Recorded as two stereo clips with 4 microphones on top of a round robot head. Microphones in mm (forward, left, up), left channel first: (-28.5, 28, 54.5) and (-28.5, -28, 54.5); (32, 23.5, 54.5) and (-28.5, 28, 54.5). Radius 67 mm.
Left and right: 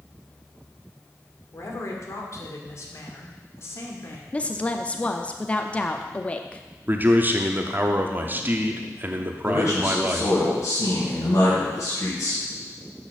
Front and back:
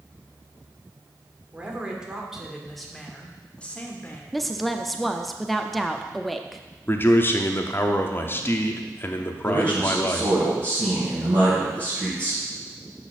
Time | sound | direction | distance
1.5 | a man speaking | 110° left | 2.0 m
4.3 | a woman speaking | 85° left | 0.7 m
6.9 | a man speaking | 45° right | 0.8 m
9.4 | a man speaking | 120° left | 4 m